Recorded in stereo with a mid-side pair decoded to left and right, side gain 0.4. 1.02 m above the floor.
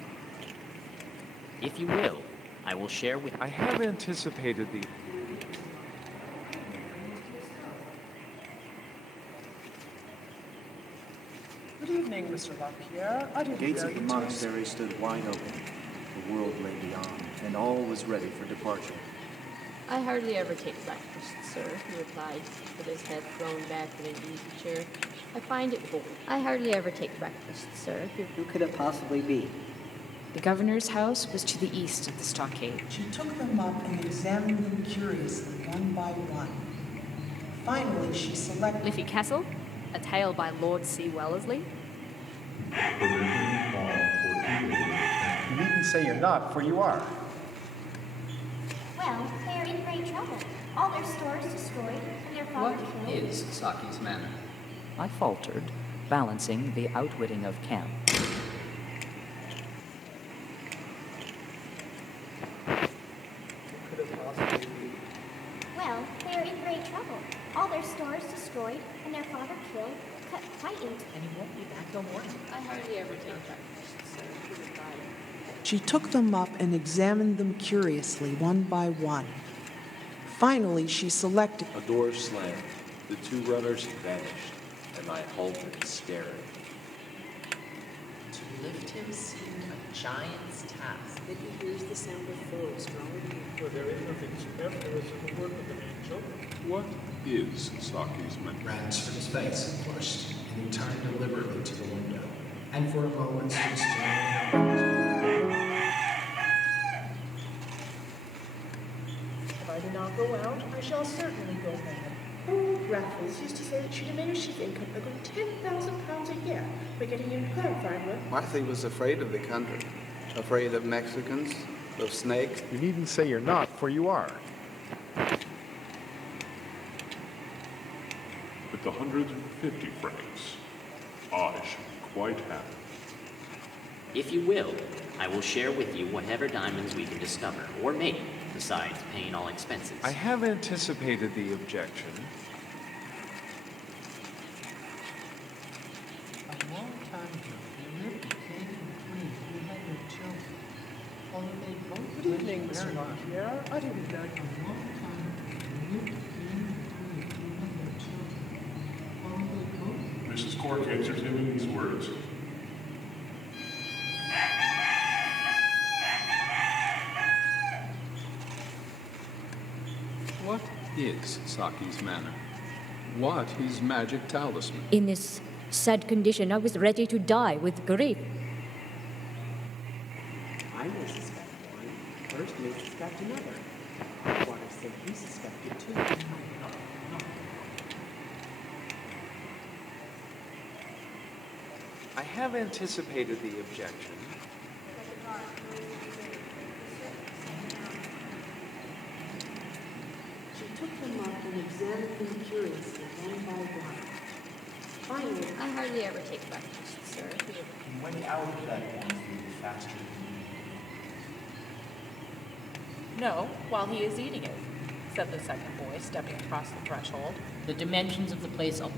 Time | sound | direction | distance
1.6 | a man speaking | 25° left | 0.9 m
3.4 | a man speaking | 5° right | 0.7 m
5.0 | a woman speaking | 60° left | 9 m
11.8 | a woman speaking | 20° left | 2 m
13.5 | a man speaking | 70° right | 1.5 m
19.9 | a woman speaking | 35° right | 1.1 m
26.3 | a woman speaking | straight ahead | 0.5 m
28.4 | a man speaking | 35° left | 2 m
30.3 | a woman speaking | 65° left | 0.9 m
32.9 | a woman speaking | 60° left | 7 m
38.8 | a woman speaking | 65° left | 0.6 m
42.6 | a man speaking | 65° left | 5.5 m
45.5 | a man speaking | 65° right | 1.9 m
49.0 | a woman speaking | 70° left | 5 m
52.5 | a man speaking | 70° left | 4.5 m
55.0 | a man speaking | 40° left | 0.9 m
58.1 | a door slam | 50° left | 6 m
63.7 | a man speaking | 70° left | 3.5 m
65.8 | a woman speaking | 60° left | 3 m
71.1 | a man speaking | 65° left | 3 m
72.5 | a woman speaking | 50° left | 3 m
75.7 | a woman speaking | 20° left | 0.8 m
81.7 | a man speaking | 60° left | 1.7 m
88.3 | a woman speaking | 55° left | 5 m
91.3 | a woman speaking | 40° left | 2.5 m
93.6 | a man speaking | 60° left | 5 m
96.6 | a man speaking | 50° left | 2.5 m
98.6 | a man speaking | 65° left | 9.5 m
104.5 | a piano | 10° right | 0.5 m
109.6 | a woman speaking | 45° left | 3.5 m
112.5 | a woman speaking | 45° left | 4.5 m
118.3 | a man speaking | 20° left | 2.0 m
122.7 | a man speaking | 45° left | 0.5 m
128.7 | a man speaking | 55° left | 2.5 m
134.1 | a man speaking | 45° left | 3 m
140.0 | a man speaking | 60° left | 1.0 m
146.5 | a woman speaking | 20° left | 2 m
152.2 | a woman speaking | 55° left | 1.9 m
154.4 | a woman speaking | 55° left | 9 m
160.3 | a man speaking | 65° left | 6 m
163.5 | a violin | 60° left | 8.5 m
170.4 | a man speaking | 55° left | 1.4 m
174.9 | a woman speaking | 20° right | 0.7 m
180.7 | a woman speaking | 65° left | 2 m
186.1 | a man speaking | 65° left | 9 m
192.2 | a man speaking | 15° left | 1.7 m
194.9 | a woman speaking | 40° left | 3.5 m
200.5 | a woman speaking | 50° left | 3 m
205.6 | a woman speaking | 45° left | 2 m
207.8 | a man speaking | 65° left | 7 m
213.2 | a woman speaking | 20° left | 2.0 m
217.7 | a man speaking | 15° left | 2.0 m